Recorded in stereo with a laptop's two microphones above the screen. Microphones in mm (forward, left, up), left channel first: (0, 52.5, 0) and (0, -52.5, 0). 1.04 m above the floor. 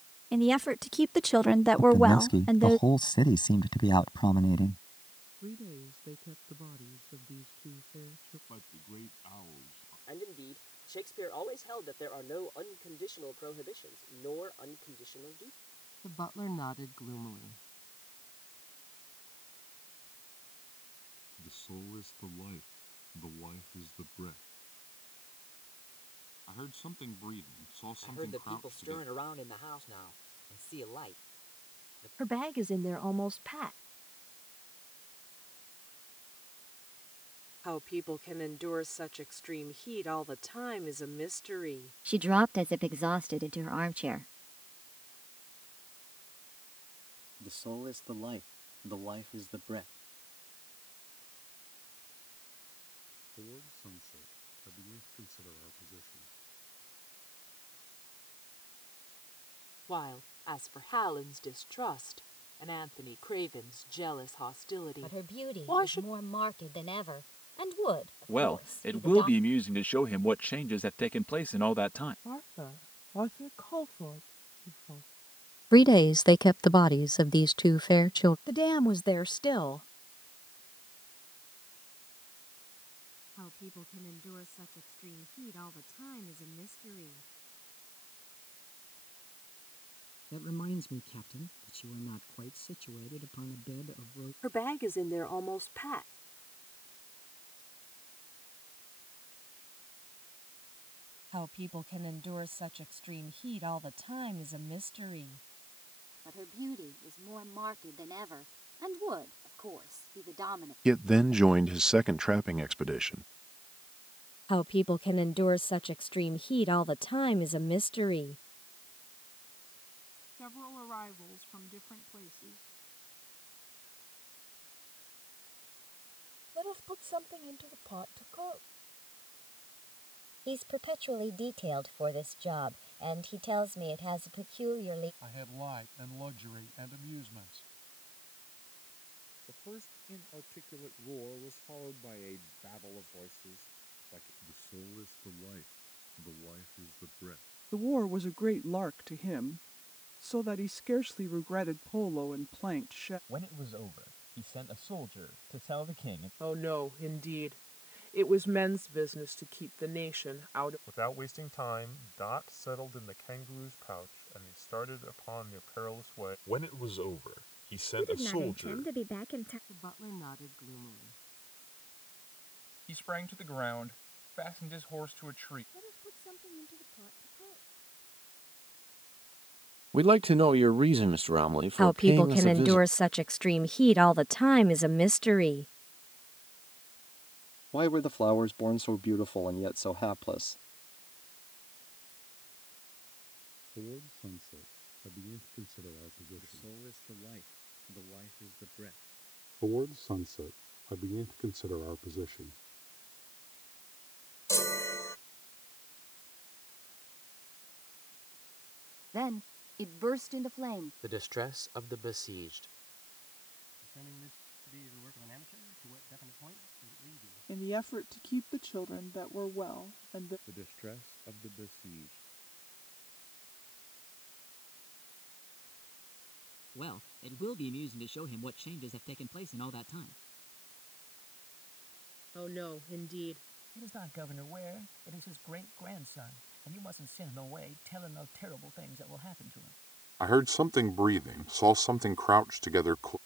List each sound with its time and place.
0.3 s a woman speaking: 5° right (ahead or behind); by 2.8 s 5° left (ahead or behind)
1.8 s a man speaking: 50° left (ahead or behind)
5.4 s a woman speaking: 60° right (ahead or behind)
8.5 s a man speaking: 80° left
10.1 s a man speaking: 45° left (ahead or behind)
16.0 s a woman speaking: 45° left (ahead or behind)
21.4 s a man speaking: 85° left
26.5 s a man speaking: 85° left
28.0 s a man speaking: 75° left (ahead or behind)
32.2 s a woman speaking: 10° right (ahead or behind)
37.6 s a woman speaking: 5° left (ahead or behind)
42.0 s a woman speaking: 15° right (ahead or behind)
47.4 s a man speaking: 65° right (ahead or behind)
53.4 s a man speaking: 30° left (ahead or behind)
59.9 s a woman speaking: 55° left (ahead or behind)
65.0 s a woman speaking: 70° left (ahead or behind)
68.3 s a man speaking: 15° left (ahead or behind)
72.2 s a woman speaking: 40° left (ahead or behind)
75.7 s a woman speaking: 45° left (ahead or behind)
78.5 s a woman speaking: 50° left (ahead or behind)
83.4 s a woman speaking: 25° left (ahead or behind)
90.3 s a man speaking: 70° left (ahead or behind)
94.4 s a woman speaking: 25° left (ahead or behind)
101.3 s a woman speaking: 70° right (ahead or behind)
106.2 s a woman speaking: 40° right (ahead or behind)
110.8 s a man speaking: 5° right (ahead or behind)
114.5 s a woman speaking: 65° left (ahead or behind)
120.4 s a woman speaking: 20° left (ahead or behind)
126.5 s a woman speaking: 65° right (ahead or behind)
130.5 s a woman speaking: 70° right (ahead or behind)
135.2 s a man speaking: 65° right (ahead or behind)
139.5 s a man speaking: 25° left (ahead or behind)
144.4 s a man speaking: 25° left (ahead or behind)
147.7 s a woman speaking: centre (ahead or behind)
153.3 s a man speaking: 60° right (ahead or behind)
156.4 s a woman speaking: 25° right (ahead or behind)
160.9 s a man speaking: 35° left (ahead or behind)
166.5 s a man speaking: 80° left
168.0 s a woman speaking: 20° left (ahead or behind)
169.7 s a woman speaking: 55° left (ahead or behind)
172.9 s a man speaking: 15° left (ahead or behind)
175.7 s a woman speaking: 45° left (ahead or behind)
179.9 s a man speaking: 75° right (ahead or behind)
181.8 s a woman speaking: 5° left (ahead or behind)
187.7 s a man speaking: 60° left (ahead or behind)
193.8 s a man speaking: 40° right (ahead or behind)
196.4 s a man speaking: 5° left (ahead or behind)
199.6 s a man speaking: 65° right (ahead or behind)
204.5 s a chime: 30° left (ahead or behind)
209.1 s a woman speaking: 35° right (ahead or behind)
211.0 s a man speaking: 45° right (ahead or behind)
213.8 s a man speaking: 25° right (ahead or behind)
217.5 s a woman speaking: 50° left (ahead or behind)
220.5 s a man speaking: 20° left (ahead or behind)
226.8 s a man speaking: 85° left
232.3 s a woman speaking: centre (ahead or behind)
233.8 s a man speaking: 20° right (ahead or behind)
240.2 s a man speaking: 40° right (ahead or behind)